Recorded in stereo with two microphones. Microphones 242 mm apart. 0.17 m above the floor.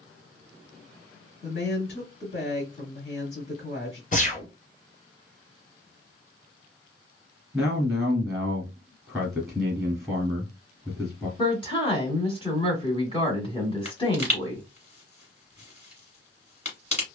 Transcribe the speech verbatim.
The man took the bag from the hands of the coadjutor. Now, now, now, cried the Canadian farmer with his bar- For a time, Mister Murphy regarded him disdainfully.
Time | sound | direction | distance
1.4 | a woman speaking | 30° left (ahead or behind) | 1.7 m
4.1 | a gunshot | 30° left (ahead or behind) | 1.4 m
7.5 | a man speaking | centre (ahead or behind) | 1.7 m
11.4 | a woman speaking | 20° left (ahead or behind) | 1.4 m
13.8 | a pop | 25° left (ahead or behind) | 1.4 m